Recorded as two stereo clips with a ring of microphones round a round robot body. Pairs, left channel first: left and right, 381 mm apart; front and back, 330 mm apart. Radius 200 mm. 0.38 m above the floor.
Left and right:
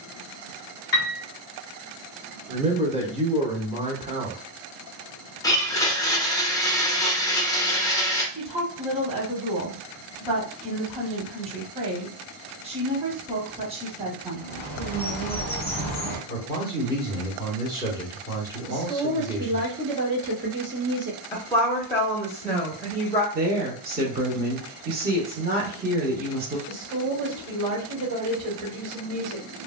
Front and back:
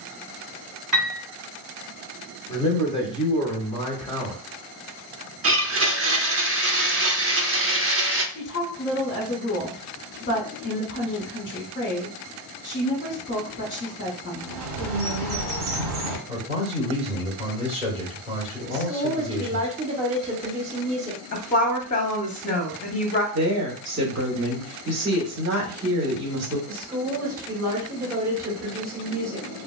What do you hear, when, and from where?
0.9 s a piano: 90° left, 1.5 m
2.5 s a man speaking: 45° right, 0.9 m
5.4 s a blender: 165° left, 0.7 m
8.3 s a woman speaking: 25° right, 1.2 m
14.4 s a bird: 175° left, 1.0 m
16.3 s a man speaking: 150° right, 1.4 m
18.7 s a woman speaking: 125° right, 0.9 m
21.3 s a woman speaking: 10° left, 0.8 m
23.3 s a woman speaking: 145° right, 1.3 m
26.7 s a woman speaking: 120° right, 1.8 m